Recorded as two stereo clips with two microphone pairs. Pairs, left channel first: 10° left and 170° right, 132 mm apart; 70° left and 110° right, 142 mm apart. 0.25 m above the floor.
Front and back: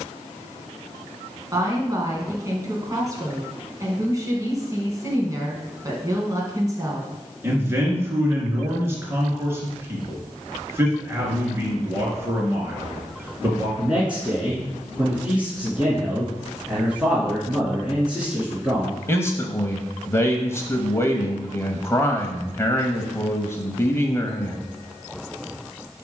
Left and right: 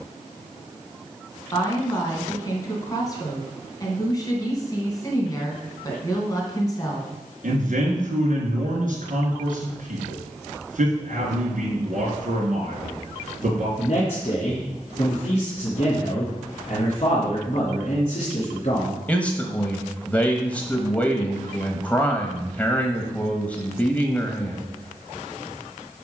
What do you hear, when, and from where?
1.5 s a woman speaking: 130° left, 2.5 m
7.4 s a man speaking: 100° right, 3 m
13.8 s a man speaking: 110° left, 2.5 m
19.1 s a man speaking: 10° left, 1.0 m